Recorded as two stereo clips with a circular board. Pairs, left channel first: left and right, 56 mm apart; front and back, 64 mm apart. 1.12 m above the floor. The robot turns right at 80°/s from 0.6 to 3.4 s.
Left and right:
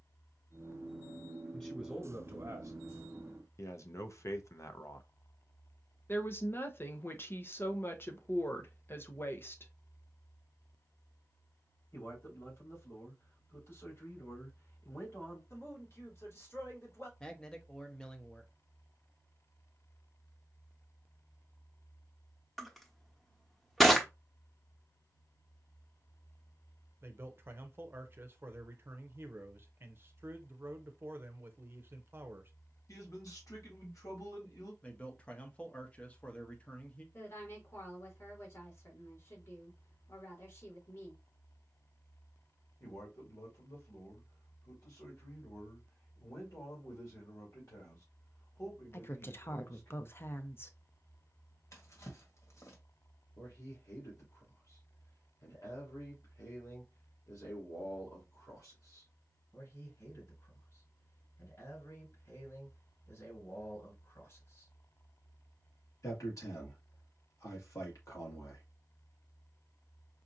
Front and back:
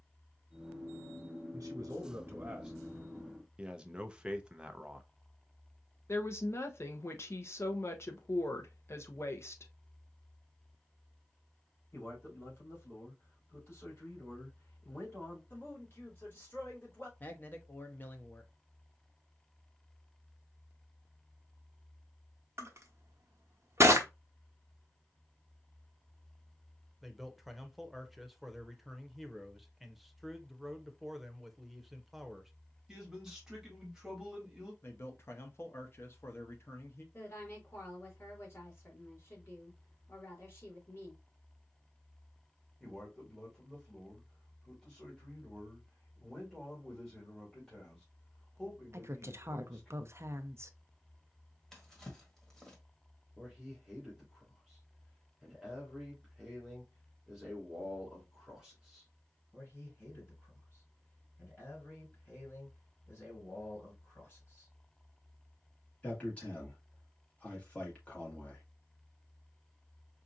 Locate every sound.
1.5 s a man speaking: 165° left, 1.3 m; by 3.1 s 70° right, 1.3 m
3.6 s a man speaking: 105° left, 0.6 m
6.1 s a woman speaking: 45° left, 0.7 m
11.9 s a man speaking: 50° left, 3 m
15.5 s a man speaking: 55° left, 2.5 m
17.2 s a man speaking: 25° left, 0.7 m
22.6 s crushing: 175° left, 0.8 m
27.0 s a man speaking: 90° right, 0.7 m
32.9 s a man speaking: 95° left, 2.0 m
34.8 s a man speaking: 30° left, 0.9 m
37.1 s a woman speaking: 50° left, 2 m
42.8 s a man speaking: 80° left, 2.5 m
48.9 s a woman speaking: 135° left, 0.6 m
51.7 s a drawer: 80° left, 1.4 m
53.4 s a man speaking: 95° left, 2.5 m
59.5 s a man speaking: 50° left, 4 m
66.0 s a man speaking: 65° left, 2 m